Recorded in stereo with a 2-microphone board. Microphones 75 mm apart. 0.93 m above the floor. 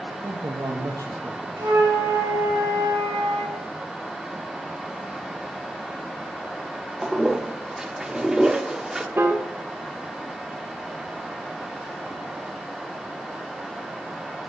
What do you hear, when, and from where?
0.2 s a man speaking: 55° right (ahead or behind), 1.0 m
1.6 s a flute: 50° right (ahead or behind), 3 m
7.0 s a toilet flushing: 5° right (ahead or behind), 0.7 m
9.2 s a piano: 30° right (ahead or behind), 0.9 m